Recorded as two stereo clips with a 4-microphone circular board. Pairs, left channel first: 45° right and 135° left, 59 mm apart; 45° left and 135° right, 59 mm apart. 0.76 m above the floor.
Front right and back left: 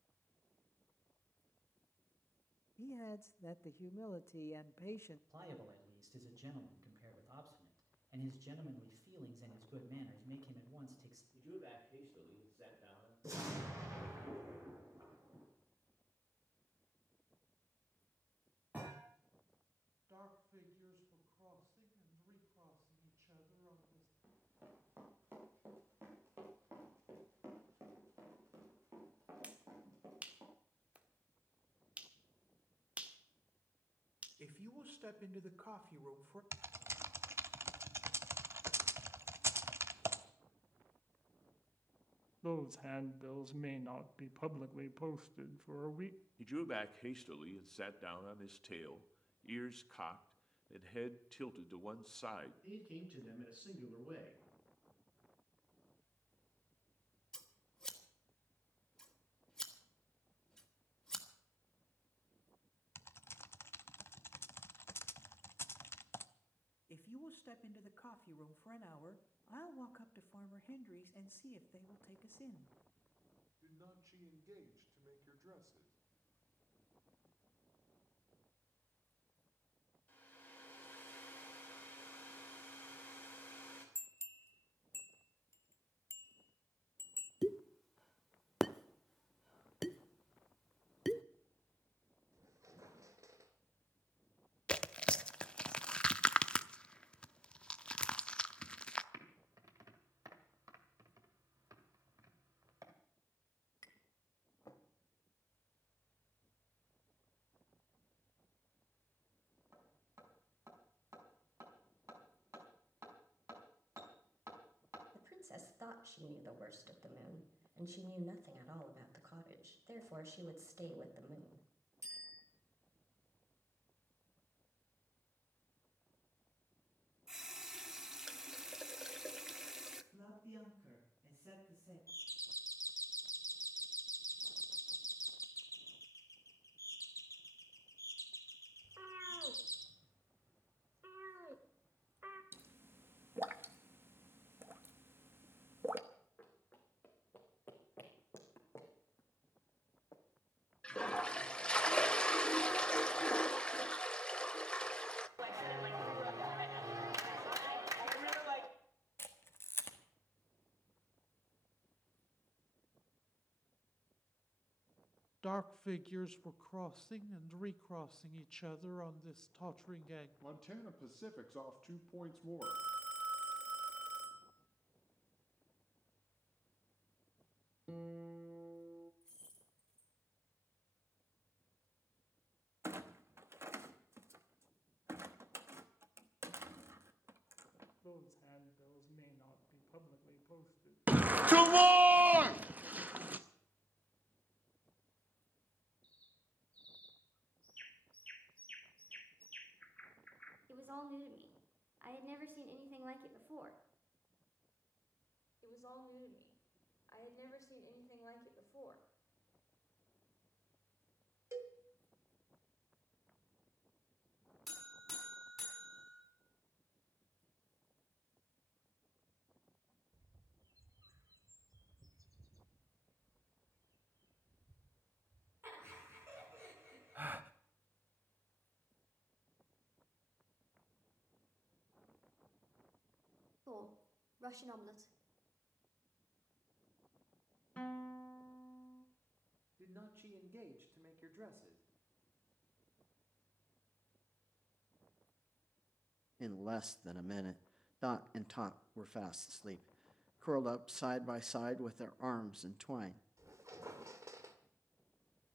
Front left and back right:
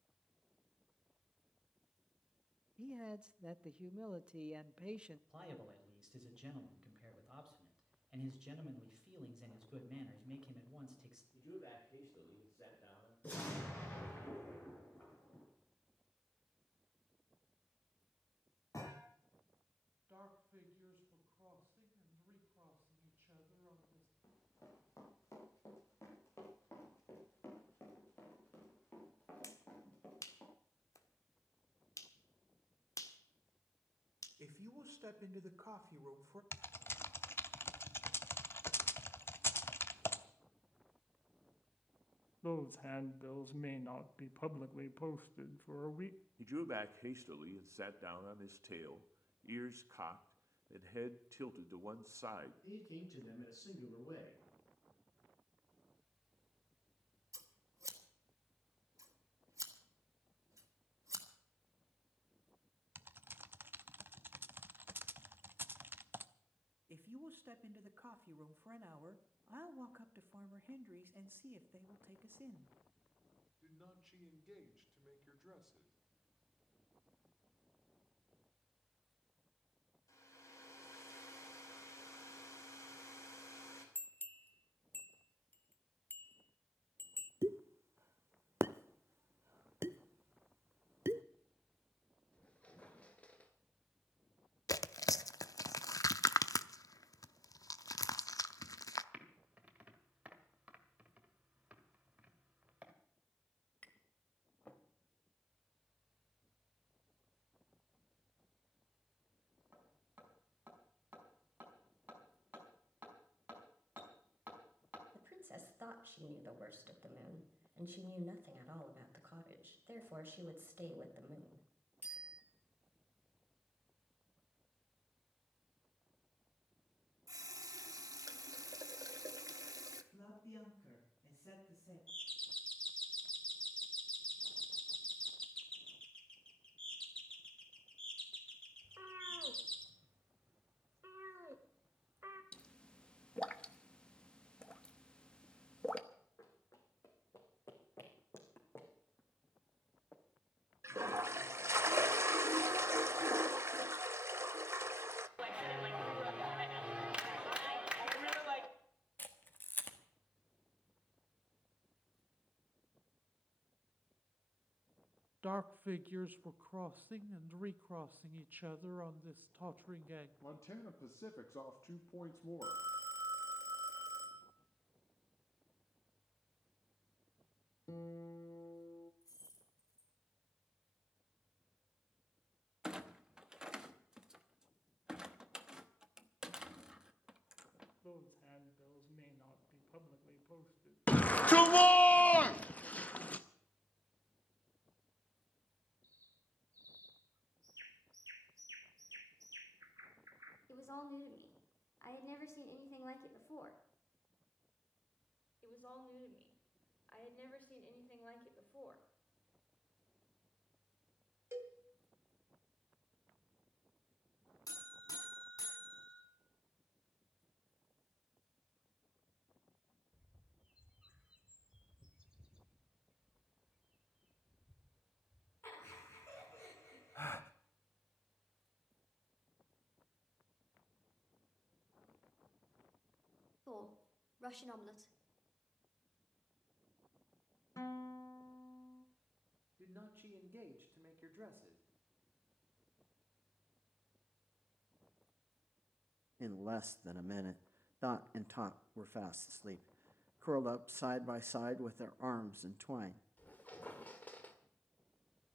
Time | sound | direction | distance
2.8 | a man speaking | 65° right | 0.6 m
5.3 | a man speaking | 145° left | 4 m
11.3 | a man speaking | 90° left | 9.5 m
13.2 | an explosion | 105° left | 7 m
18.7 | a thud | 75° left | 9 m
20.1 | a man speaking | 165° left | 5.5 m
24.2 | running footsteps | 75° left | 6.5 m
29.4 | a finger snap | 65° left | 1.5 m
34.4 | a man speaking | 170° right | 2.5 m
36.5 | typing on a keyboard | 90° left | 0.7 m
42.4 | a woman speaking | 70° left | 0.8 m
46.4 | a man speaking | 130° right | 1.0 m
52.6 | a man speaking | 65° left | 7 m
57.3 | scissors | 125° right | 1.8 m
63.0 | typing on a keyboard | 85° right | 0.5 m
66.9 | a man speaking | 90° right | 1.4 m
73.6 | a man speaking | 140° left | 3 m
80.1 | a hair dryer | 20° left | 3.5 m
84.0 | a bell | 10° right | 0.7 m
87.4 | a pop | 135° right | 0.5 m
92.3 | a squeak | 110° left | 1.9 m
94.7 | tearing paper | 25° left | 0.5 m
99.1 | typing on a keyboard | 155° left | 1.7 m
103.8 | tapping | 20° right | 1.4 m
109.7 | hammering | 165° left | 4.5 m
115.1 | a woman speaking | 170° left | 3.5 m
122.0 | a bicycle bell | 105° left | 9 m
127.3 | a running tap | 145° right | 1.0 m
130.1 | a man speaking | 85° left | 8.5 m
132.1 | a doorbell | 30° right | 2.5 m
138.8 | a cat meowing | straight behind | 1.6 m
142.5 | a pop | 110° left | 1.0 m
146.1 | running footsteps | 25° left | 3 m
150.8 | a toilet flushing | 115° right | 0.7 m
155.4 | a clap | 150° left | 1.6 m
159.2 | a camera shutter | 5° right | 1.5 m
165.4 | a man speaking | 120° right | 0.6 m
170.4 | a man speaking | 40° left | 1.5 m
172.6 | a phone ringing | 155° right | 2.5 m
177.9 | a guitar | 65° left | 0.8 m
179.2 | keys jangling | 35° left | 5 m
182.8 | a clunk | 150° left | 1.0 m
188.0 | a woman speaking | 20° right | 3 m
191.1 | a shout | 95° left | 0.7 m
196.0 | a bird | 115° right | 1.7 m
200.7 | a woman speaking | 80° left | 2 m
205.6 | a woman speaking | 20° right | 3.5 m
211.5 | a cowbell | 175° left | 2.0 m
214.7 | a buzzer | 45° left | 7.5 m
220.1 | a bird | 150° left | 1.3 m
225.6 | laughter | 90° left | 8 m
227.2 | a gasp | 80° left | 0.9 m
233.7 | a woman speaking | 135° left | 1.8 m
237.8 | a guitar | 20° left | 1.6 m
239.8 | a man speaking | 175° left | 2.0 m
246.4 | a man speaking | 150° right | 0.5 m
253.4 | a squeak | 105° left | 1.9 m